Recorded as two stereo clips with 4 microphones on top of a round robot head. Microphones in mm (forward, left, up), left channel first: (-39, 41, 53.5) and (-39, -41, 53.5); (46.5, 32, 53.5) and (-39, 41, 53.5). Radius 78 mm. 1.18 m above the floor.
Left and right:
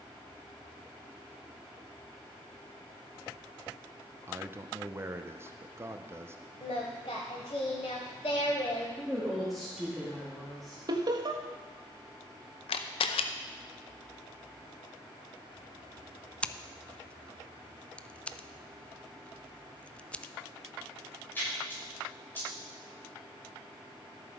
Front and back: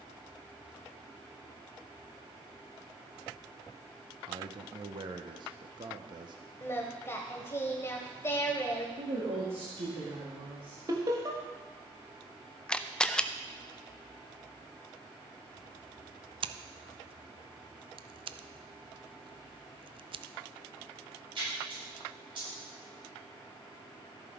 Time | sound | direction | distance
4.3 | a man speaking | 150° right | 0.7 m
6.6 | singing | 50° left | 1.3 m
9.0 | a woman speaking | straight behind | 2.5 m
10.9 | laughter | 125° right | 1.5 m
12.7 | a camera shutter | 75° left | 0.5 m
16.4 | scissors | 165° left | 0.5 m
21.4 | a splash | 155° left | 6.5 m